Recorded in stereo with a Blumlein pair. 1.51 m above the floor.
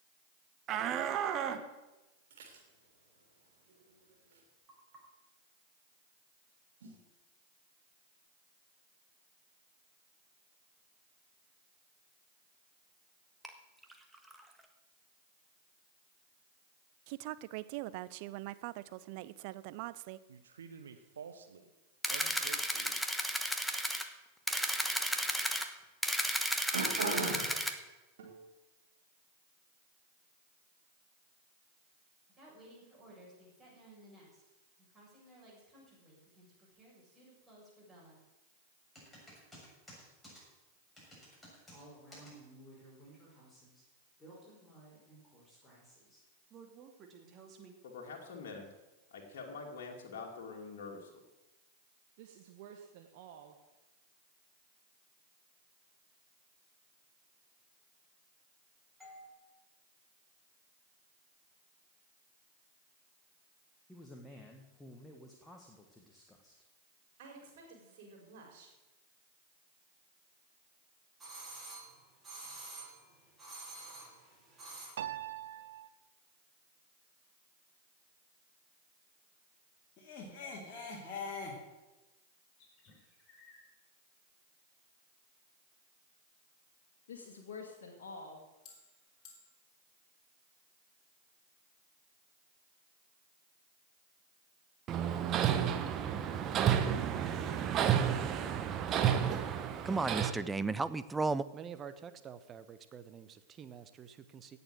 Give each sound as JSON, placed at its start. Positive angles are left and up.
{"t": 0.7, "sound": "a shout", "azimuth_deg": -30, "distance_m": 1.0}
{"t": 2.3, "sound": "dishes clattering", "azimuth_deg": -55, "distance_m": 3.0}
{"t": 4.7, "sound": "knocking", "azimuth_deg": -25, "distance_m": 5.0}
{"t": 6.8, "sound": "a snare drum", "azimuth_deg": -60, "distance_m": 5.0}
{"t": 13.4, "sound": "a clink", "azimuth_deg": -5, "distance_m": 1.4}
{"t": 17.1, "sound": "a woman speaking", "azimuth_deg": -45, "distance_m": 0.6}
{"t": 20.3, "sound": "a man speaking", "azimuth_deg": -65, "distance_m": 1.1}
{"t": 22.0, "sound": "a camera shutter", "azimuth_deg": 0, "distance_m": 1.2}
{"t": 26.7, "sound": "throat clearing", "azimuth_deg": -70, "distance_m": 4.0}
{"t": 28.2, "sound": "a guitar", "azimuth_deg": -60, "distance_m": 4.0}
{"t": 32.3, "sound": "a woman speaking", "azimuth_deg": -10, "distance_m": 7.0}
{"t": 39.0, "sound": "typing on a keyboard", "azimuth_deg": 5, "distance_m": 7.0}
{"t": 41.7, "sound": "a woman speaking", "azimuth_deg": 15, "distance_m": 5.5}
{"t": 46.5, "sound": "a woman speaking", "azimuth_deg": -30, "distance_m": 2.5}
{"t": 47.8, "sound": "a man speaking", "azimuth_deg": 55, "distance_m": 2.5}
{"t": 52.2, "sound": "a woman speaking", "azimuth_deg": -45, "distance_m": 1.3}
{"t": 59.0, "sound": "a doorbell", "azimuth_deg": -5, "distance_m": 9.0}
{"t": 63.9, "sound": "a man speaking", "azimuth_deg": 5, "distance_m": 1.6}
{"t": 67.2, "sound": "a woman speaking", "azimuth_deg": -50, "distance_m": 5.0}
{"t": 71.2, "sound": "a doorbell", "azimuth_deg": -15, "distance_m": 6.5}
{"t": 75.0, "sound": "a piano", "azimuth_deg": -65, "distance_m": 0.7}
{"t": 80.0, "sound": "laughter", "azimuth_deg": 30, "distance_m": 3.0}
{"t": 82.6, "sound": "a bird", "azimuth_deg": 30, "distance_m": 6.0}
{"t": 87.1, "sound": "a woman speaking", "azimuth_deg": 55, "distance_m": 2.0}
{"t": 88.7, "sound": "a bell", "azimuth_deg": 25, "distance_m": 4.0}
{"t": 94.9, "sound": "hammering", "azimuth_deg": -30, "distance_m": 1.1}
{"t": 99.8, "sound": "a man speaking", "azimuth_deg": -10, "distance_m": 0.6}
{"t": 101.5, "sound": "a man speaking", "azimuth_deg": -25, "distance_m": 1.0}